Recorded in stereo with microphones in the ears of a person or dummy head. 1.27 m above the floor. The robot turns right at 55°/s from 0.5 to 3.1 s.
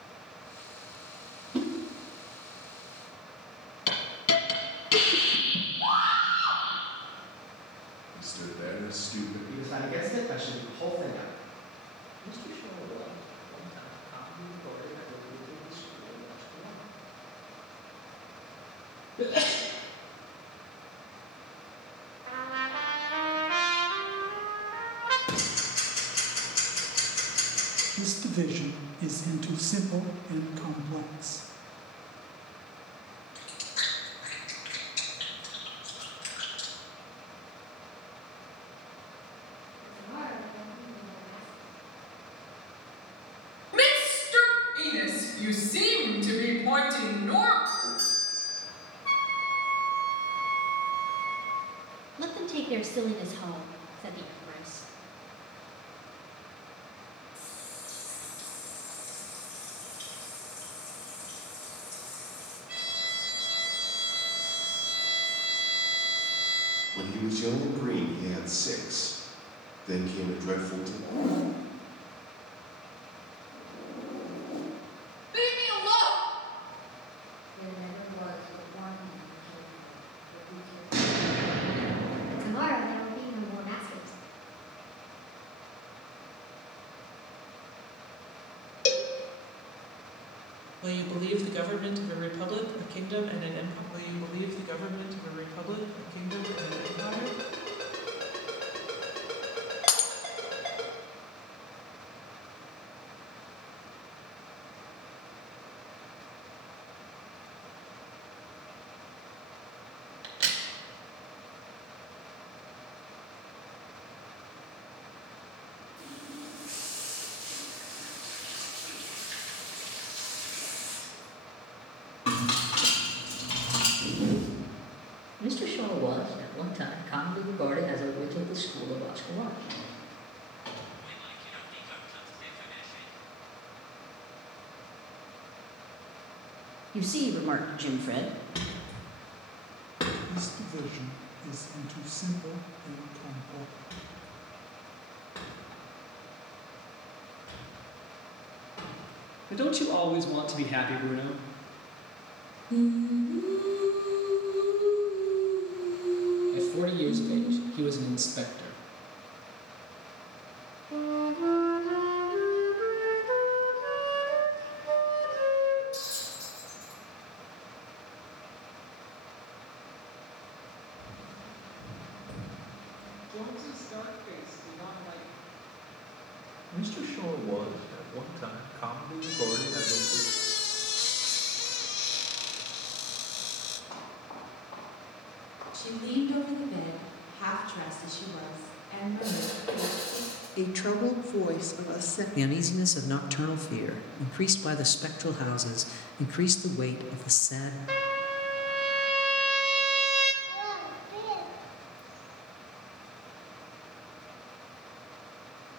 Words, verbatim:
Stood there, stupid. He was not against it, I should do the whole thing out. Mister Shinoda, one time, copy the story that was really the school much more. This division is into simple and complex. You seem to be pointing north. Let them take their silliness home, said the Empress. When he was young and green, he had six. Then came a dreadful divorce. Will you believe the government of a republic, a kingdom, and an empire? Will you believe the government of a republic, a kingdom, and an empire? Mister Shaw was, at one time, commonly regarded as a wit of the school of Oscar Wilde. You see, remarked Jim Fred, this division is into simple and complex. But don't you always want to be happy, Bruno? At forty years of age, he was an inspector. Jones's dark face did not like Mister Shaw was, at one time, commonly regarded as a She leaned over the bed, half-dressed as she was, and murmured. A troubled voice of assent. The uneasiness of nocturnal fear, increased by the spectral houses, increased the weight of the sad.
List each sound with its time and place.
1.5 s a whoosh: 5° right (ahead or behind), 0.9 m; by 1.7 s 5° left (ahead or behind), 0.9 m
3.9 s a hiss: 70° left (ahead or behind), 1.3 m
5.8 s a scream: 30° left (ahead or behind), 3 m
8.1 s a man speaking: 15° left (ahead or behind), 1.5 m
9.5 s a man speaking: 45° right (ahead or behind), 1.8 m
12.2 s a man speaking: 10° right (ahead or behind), 2 m
19.2 s a sneeze: 50° left (ahead or behind), 0.9 m
22.3 s a trumpet: 30° right (ahead or behind), 0.7 m
25.3 s ticking: 30° left (ahead or behind), 1.6 m
28.0 s a man speaking: 70° right (ahead or behind), 0.6 m
33.4 s chewing: 35° left (ahead or behind), 0.8 m
39.8 s a woman speaking: centre (ahead or behind), 2.5 m
43.7 s a shout: 50° left (ahead or behind), 2.5 m
47.6 s a doorbell: 30° right (ahead or behind), 2.5 m
49.0 s a flute: 10° left (ahead or behind), 1.5 m
52.2 s a woman speaking: 40° right (ahead or behind), 0.6 m
57.3 s a running tap: 15° left (ahead or behind), 2.5 m
62.7 s a violin: 15° right (ahead or behind), 0.6 m
66.9 s a man speaking: centre (ahead or behind), 2.5 m
71.0 s a zipper: 20° left (ahead or behind), 0.7 m
75.3 s a shout: 5° left (ahead or behind), 2.5 m
77.5 s a woman speaking: 45° left (ahead or behind), 2.5 m
80.9 s an explosion: 65° right (ahead or behind), 0.8 m
82.3 s a woman speaking: 15° left (ahead or behind), 1.3 m
88.8 s a cowbell: 45° left (ahead or behind), 0.6 m
90.8 s a woman speaking: 30° right (ahead or behind), 0.7 m
93.9 s a woman speaking: 15° left (ahead or behind), 0.9 m
96.3 s a ringtone: 10° right (ahead or behind), 1.8 m
99.9 s breaking glass: 50° left (ahead or behind), 0.7 m
110.2 s a crack: 85° right, 1.0 m
116.0 s a running tap: 40° right (ahead or behind), 2 m
122.3 s a rattle: 30° left (ahead or behind), 1.3 m
124.0 s a camera shutter: 40° right (ahead or behind), 0.8 m
125.4 s a man speaking: 60° right (ahead or behind), 1.4 m
129.5 s a drawer: 5° left (ahead or behind), 1.1 m
131.0 s whispering: centre (ahead or behind), 0.8 m
136.9 s a woman speaking: 40° right (ahead or behind), 0.7 m
138.6 s a thud: 20° left (ahead or behind), 1.3 m
140.3 s a man speaking: 35° right (ahead or behind), 0.6 m
143.9 s a thud: 10° left (ahead or behind), 1.9 m
149.5 s a man speaking: 45° left (ahead or behind), 0.8 m
152.7 s singing: 25° left (ahead or behind), 1.4 m
156.5 s a man speaking: 35° right (ahead or behind), 0.9 m
160.9 s a flute: 20° right (ahead or behind), 0.5 m
165.9 s a bell: 40° left (ahead or behind), 2.0 m
171.0 s tapping: 10° right (ahead or behind), 3 m
173.3 s a woman speaking: 5° left (ahead or behind), 1.8 m
176.7 s a man speaking: 15° right (ahead or behind), 0.9 m
179.2 s a squeak: 70° left (ahead or behind), 0.5 m
183.9 s knocking: 25° left (ahead or behind), 3 m
185.7 s a woman speaking: 60° left (ahead or behind), 1.4 m
189.2 s writing: centre (ahead or behind), 2 m
190.6 s a woman speaking: 55° left (ahead or behind), 0.6 m
192.3 s a man speaking: 65° left (ahead or behind), 0.5 m
197.9 s a trumpet: centre (ahead or behind), 0.6 m
200.4 s a child speaking: 65° right (ahead or behind), 0.8 m